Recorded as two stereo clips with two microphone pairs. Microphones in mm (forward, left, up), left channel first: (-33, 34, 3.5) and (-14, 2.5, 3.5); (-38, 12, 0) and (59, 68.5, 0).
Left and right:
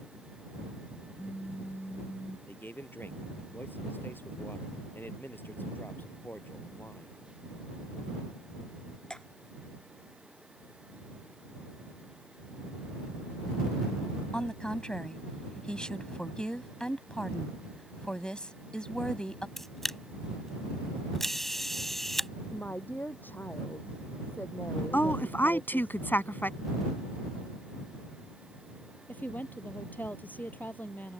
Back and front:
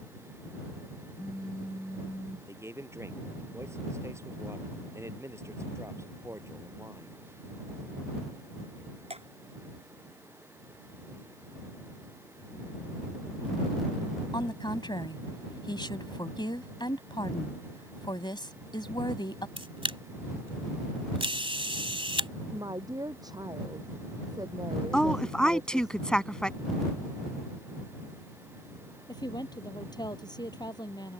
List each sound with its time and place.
1.2 s a phone buzzing: 125° left
2.5 s a man speaking: 95° left
9.1 s dripping: 50° left
14.3 s a woman speaking: straight behind
19.6 s a camera shutter: 35° left
22.5 s a woman speaking: 85° left
24.9 s a woman speaking: 125° left
29.1 s a woman speaking: 160° left